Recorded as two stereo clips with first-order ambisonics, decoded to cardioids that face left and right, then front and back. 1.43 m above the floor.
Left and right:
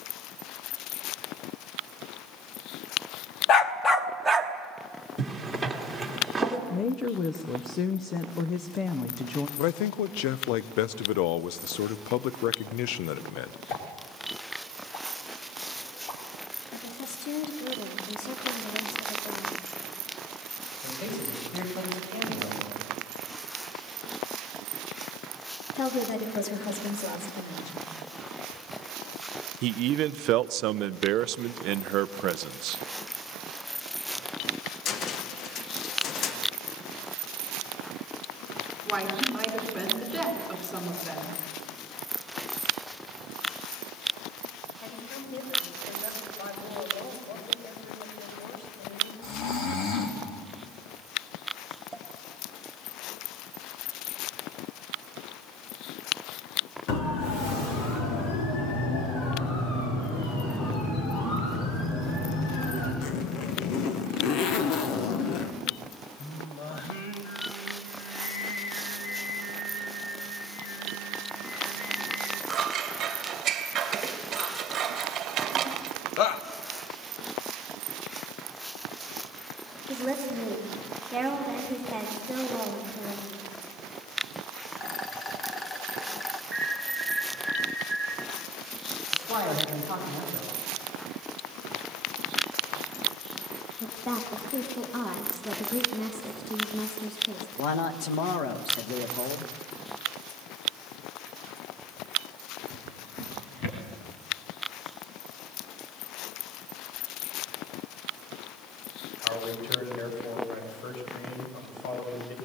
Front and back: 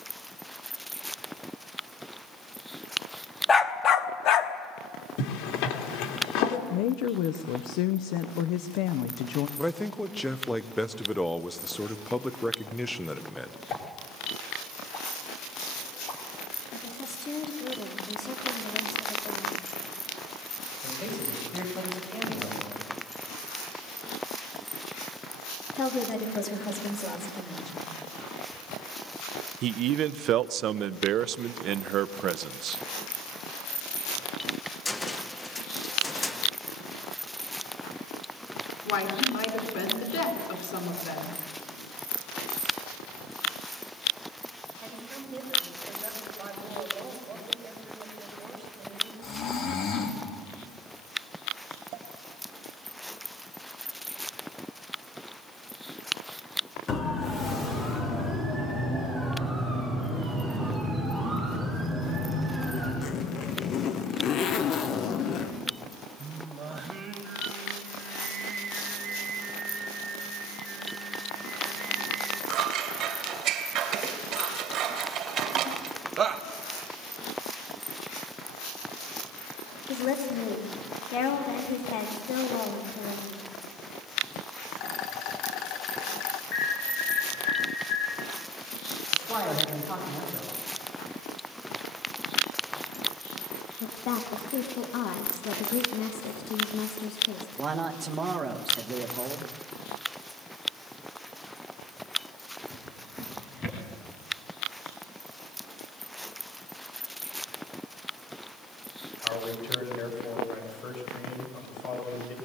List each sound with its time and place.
3.5 s a dog barking: 70° left, 1.1 m; by 4.5 s 20° right, 1.4 m
5.2 s a zipper: straight ahead, 2.5 m
6.7 s a woman speaking: 25° left, 0.7 m
9.6 s a man speaking: 85° left, 0.6 m
13.7 s a pop: 45° left, 3.5 m
16.7 s a woman speaking: 70° left, 3 m
20.8 s a man speaking: 60° left, 9 m
25.8 s a woman speaking: 60° left, 3.5 m
29.6 s a man speaking: 130° right, 0.6 m
34.9 s a cupboard door: 75° left, 0.5 m
38.9 s a woman speaking: 5° right, 5 m
44.8 s a woman speaking: 110° left, 6 m
49.2 s snoring: 55° left, 3 m
51.9 s a pop: 160° right, 1.8 m
56.9 s a siren: 65° left, 3.5 m; by 62.9 s 95° left, 8 m
63.0 s a zipper: 55° left, 1.2 m
66.2 s singing: 120° left, 2.5 m
72.5 s scissors: 145° right, 2 m
76.2 s a shout: 120° left, 1.1 m
79.9 s a woman speaking: 10° left, 3.5 m
84.8 s a rattle: 20° left, 1.0 m
86.5 s an alarm: 5° left, 8.5 m
89.1 s a man speaking: 85° left, 6.5 m
93.8 s a woman speaking: 15° left, 2 m
97.6 s a man speaking: 110° left, 1.6 m
102.7 s a drawer: 80° left, 3 m
109.2 s a man speaking: 55° left, 6.5 m